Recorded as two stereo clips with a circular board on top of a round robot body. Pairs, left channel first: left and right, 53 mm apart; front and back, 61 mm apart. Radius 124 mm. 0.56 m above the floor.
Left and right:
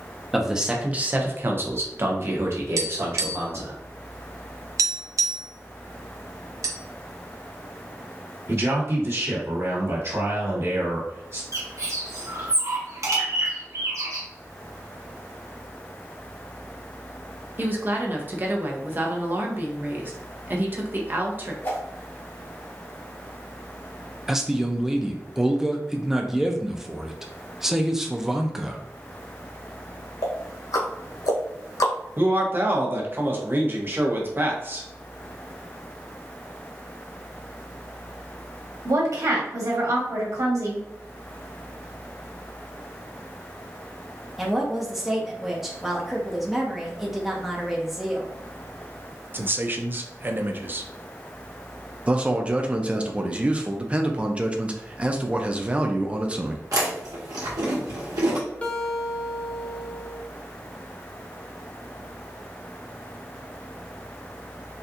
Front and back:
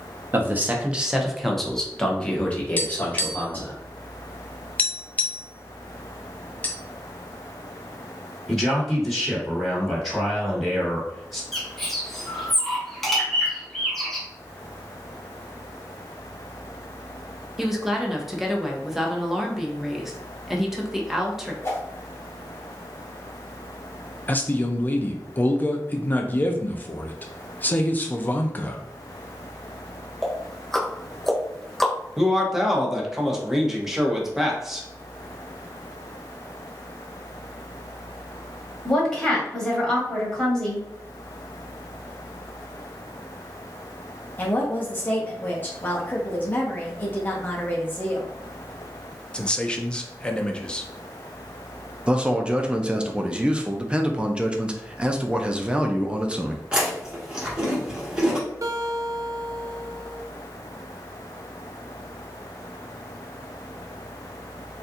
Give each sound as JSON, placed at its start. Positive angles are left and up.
{"t": 0.3, "sound": "a man speaking", "azimuth_deg": -170, "distance_m": 0.9}
{"t": 2.8, "sound": "tapping", "azimuth_deg": -65, "distance_m": 0.5}
{"t": 8.5, "sound": "a man speaking", "azimuth_deg": -85, "distance_m": 1.9}
{"t": 11.5, "sound": "a bird", "azimuth_deg": -85, "distance_m": 1.2}
{"t": 17.6, "sound": "a woman speaking", "azimuth_deg": -100, "distance_m": 1.1}
{"t": 21.6, "sound": "a whoosh", "azimuth_deg": 45, "distance_m": 1.5}
{"t": 24.3, "sound": "a man speaking", "azimuth_deg": -15, "distance_m": 0.6}
{"t": 30.2, "sound": "ticking", "azimuth_deg": 85, "distance_m": 0.9}
{"t": 32.2, "sound": "a man speaking", "azimuth_deg": -100, "distance_m": 1.2}
{"t": 38.9, "sound": "a woman speaking", "azimuth_deg": -80, "distance_m": 1.6}
{"t": 44.4, "sound": "a woman speaking", "azimuth_deg": -10, "distance_m": 1.0}
{"t": 49.3, "sound": "a man speaking", "azimuth_deg": -70, "distance_m": 0.7}
{"t": 52.1, "sound": "a man speaking", "azimuth_deg": -130, "distance_m": 0.6}
{"t": 56.7, "sound": "chewing", "azimuth_deg": -105, "distance_m": 1.3}
{"t": 58.6, "sound": "a guitar", "azimuth_deg": 155, "distance_m": 1.0}